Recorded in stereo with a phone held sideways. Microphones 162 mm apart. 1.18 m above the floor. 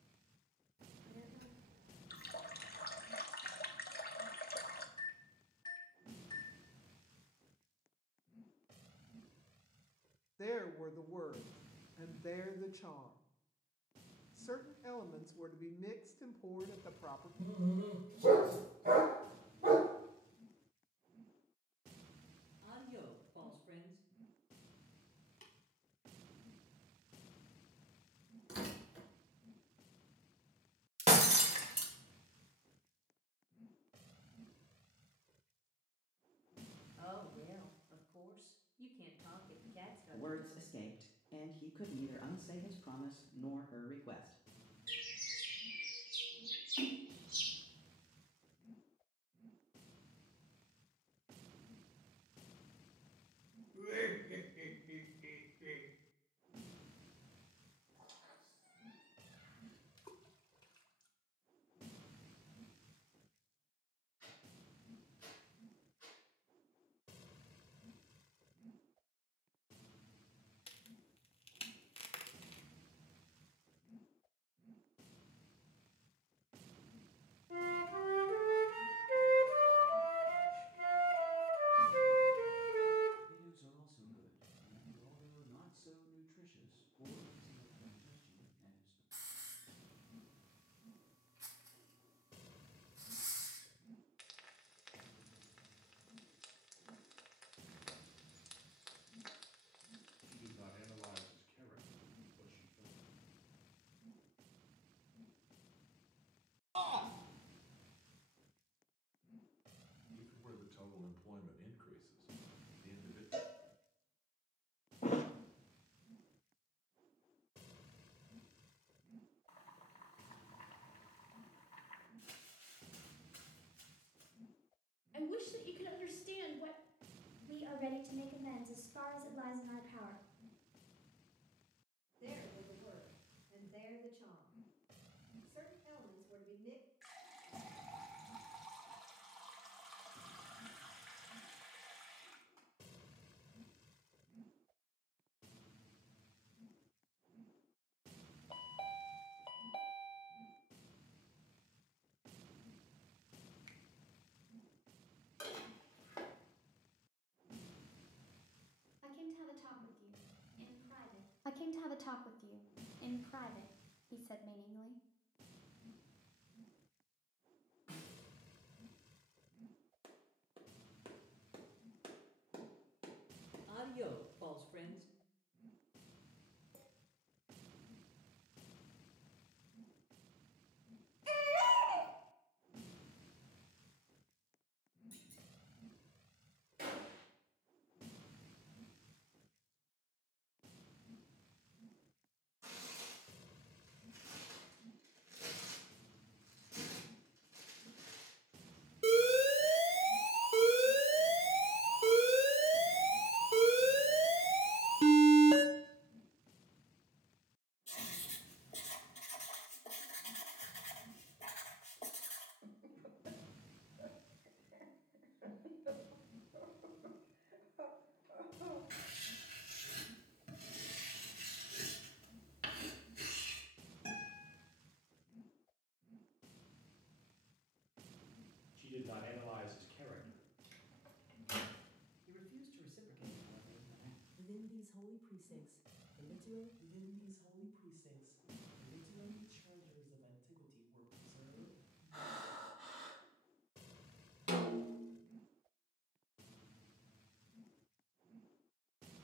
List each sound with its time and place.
0.8 s a child speaking: 75° right (ahead or behind), 0.9 m
2.1 s a running tap: 75° left (ahead or behind), 0.6 m
5.0 s a microwave: 25° left (ahead or behind), 0.9 m
10.4 s a woman speaking: 20° left (ahead or behind), 0.7 m
17.4 s a dog barking: 60° right (ahead or behind), 3 m
22.6 s a man speaking: 75° right (ahead or behind), 2 m
25.4 s tapping: 50° left (ahead or behind), 1.2 m
28.5 s tearing paper: 5° right (ahead or behind), 3 m
31.0 s breaking glass: 40° right (ahead or behind), 1.3 m
37.0 s a woman speaking: 15° right (ahead or behind), 2 m
40.1 s a man speaking: 30° left (ahead or behind), 0.8 m
44.9 s a bird: 65° right (ahead or behind), 2 m
46.8 s a splash: 5° right (ahead or behind), 1.3 m
53.7 s laughter: 60° right (ahead or behind), 2.5 m
58.0 s a squeak: 30° right (ahead or behind), 2.5 m
60.0 s a splash: 25° left (ahead or behind), 1.0 m
64.2 s a whoosh: 10° left (ahead or behind), 4 m
70.7 s a crack: 35° left (ahead or behind), 0.6 m
77.5 s a flute: 60° right (ahead or behind), 1.5 m
83.3 s a man speaking: 15° left (ahead or behind), 3 m
89.1 s a hiss: 20° right (ahead or behind), 1.3 m
94.2 s frying: centre (ahead or behind), 0.8 m
100.2 s a man speaking: centre (ahead or behind), 1.8 m
106.8 s a shout: 40° right (ahead or behind), 1.0 m
110.1 s a man speaking: 5° left (ahead or behind), 2.5 m
113.3 s a cowbell: 10° left (ahead or behind), 3.5 m
115.0 s a thud: 45° left (ahead or behind), 0.6 m
119.5 s boiling: 45° left (ahead or behind), 1.1 m
122.2 s crumpling: 15° right (ahead or behind), 4 m
125.1 s a woman speaking: 50° left (ahead or behind), 1.0 m
127.5 s a woman speaking: 75° right (ahead or behind), 1.7 m
132.2 s a woman speaking: 30° right (ahead or behind), 2.5 m
137.0 s a running tap: centre (ahead or behind), 1.1 m
142.6 s crushing: 20° right (ahead or behind), 4 m
148.5 s a chime: 35° left (ahead or behind), 0.5 m
153.7 s a finger snap: 25° right (ahead or behind), 0.6 m
155.4 s dishes clattering: 20° left (ahead or behind), 1.5 m
159.0 s a woman speaking: 45° right (ahead or behind), 3 m
161.4 s a woman speaking: 20° left (ahead or behind), 0.9 m
167.9 s a snare drum: 10° left (ahead or behind), 4 m
170.0 s a clap: 35° right (ahead or behind), 1.5 m
173.7 s a man speaking: 70° right (ahead or behind), 1.8 m
176.7 s a clink: 45° left (ahead or behind), 1.3 m
181.3 s a baby crying: 40° right (ahead or behind), 1.8 m
185.1 s a clunk: 10° left (ahead or behind), 3.5 m
186.8 s a gunshot: 65° right (ahead or behind), 2.5 m
192.6 s tearing paper: 15° right (ahead or behind), 1.5 m
199.0 s an alarm: 40° right (ahead or behind), 0.8 m
207.9 s writing: 45° left (ahead or behind), 0.8 m
212.6 s laughter: 70° right (ahead or behind), 0.9 m
218.9 s writing: 65° right (ahead or behind), 1.9 m
224.1 s a guitar: 35° right (ahead or behind), 3 m
228.8 s a man speaking: 25° right (ahead or behind), 4 m
230.6 s a microwave: 15° left (ahead or behind), 1.7 m
232.3 s a man speaking: 60° right (ahead or behind), 2 m
234.4 s a woman speaking: centre (ahead or behind), 3 m
236.8 s a woman speaking: 65° right (ahead or behind), 3 m
242.1 s breathing: centre (ahead or behind), 3 m
244.5 s a snare drum: 50° right (ahead or behind), 1.8 m